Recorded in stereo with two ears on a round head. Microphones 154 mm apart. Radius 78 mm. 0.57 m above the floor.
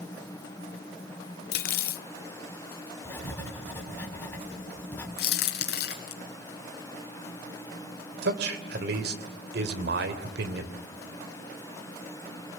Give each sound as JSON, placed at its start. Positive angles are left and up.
{"t": 1.5, "sound": "cutlery clinking", "side_deg": 55, "distance_m": 0.8}
{"t": 3.0, "sound": "writing", "side_deg": 10, "distance_m": 4.5}
{"t": 5.2, "sound": "a crack", "side_deg": 60, "distance_m": 3.0}
{"t": 8.2, "sound": "a man speaking", "side_deg": -65, "distance_m": 3.0}